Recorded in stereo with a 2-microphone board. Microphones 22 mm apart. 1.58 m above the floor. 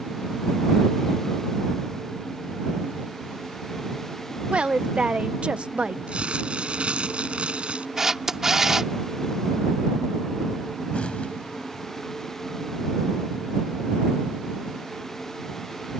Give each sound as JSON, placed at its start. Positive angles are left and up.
{"t": 4.5, "sound": "a woman speaking", "side_deg": -65}
{"t": 6.1, "sound": "crumpling", "side_deg": -65}
{"t": 8.0, "sound": "a camera shutter", "side_deg": -25}
{"t": 10.9, "sound": "an explosion", "side_deg": 65}